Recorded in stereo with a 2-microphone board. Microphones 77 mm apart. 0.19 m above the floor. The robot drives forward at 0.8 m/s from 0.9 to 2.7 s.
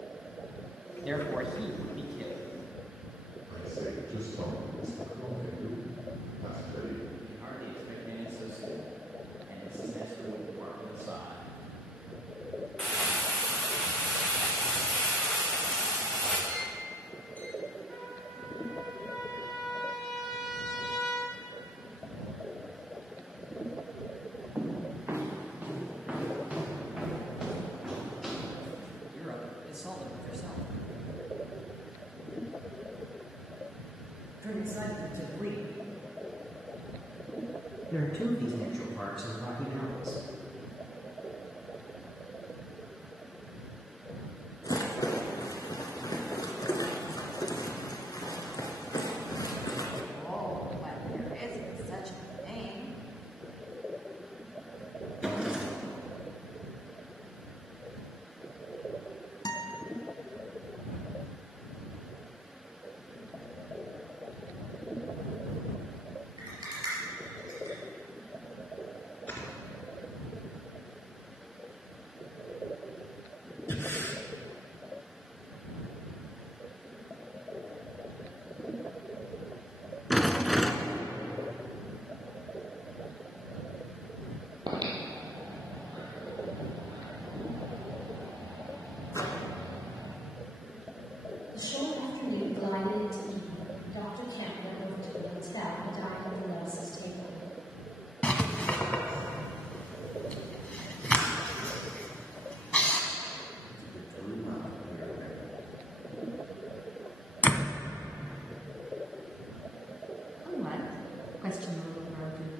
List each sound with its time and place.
1.1 s a man speaking: 10° right (ahead or behind), 1.1 m
3.5 s a man speaking: 75° right (ahead or behind), 4 m
7.2 s a man speaking: 30° right (ahead or behind), 1.5 m
12.8 s crumpling: 15° left (ahead or behind), 3 m
16.5 s a clink: 20° left (ahead or behind), 3 m
17.9 s a trumpet: 5° right (ahead or behind), 3.5 m
24.6 s footsteps: 35° right (ahead or behind), 1.4 m; by 28.9 s 5° right (ahead or behind), 3.5 m
29.0 s a man speaking: 10° right (ahead or behind), 1.0 m
34.4 s a man speaking: 35° right (ahead or behind), 3 m
37.9 s a man speaking: 5° left (ahead or behind), 1.7 m
44.6 s a rattle: 60° left (ahead or behind), 1.2 m
50.1 s a woman speaking: 5° left (ahead or behind), 1.5 m
55.2 s a drawer: 15° right (ahead or behind), 1.2 m
59.5 s a guitar: 60° left (ahead or behind), 0.8 m
66.4 s a rattle: 70° right (ahead or behind), 3 m
69.3 s snoring: 25° left (ahead or behind), 2 m
73.7 s breathing: 30° left (ahead or behind), 1.1 m
80.1 s a rattle: centre (ahead or behind), 0.7 m
84.7 s breathing: 80° right, 1.9 m
89.1 s a microwave: 45° left (ahead or behind), 1.3 m
91.5 s a woman speaking: 60° left (ahead or behind), 3.5 m
98.2 s writing: 20° left (ahead or behind), 1.3 m
103.7 s a man speaking: 35° left (ahead or behind), 2 m
107.4 s a door slam: 25° left (ahead or behind), 0.9 m
110.5 s a woman speaking: 15° right (ahead or behind), 1.4 m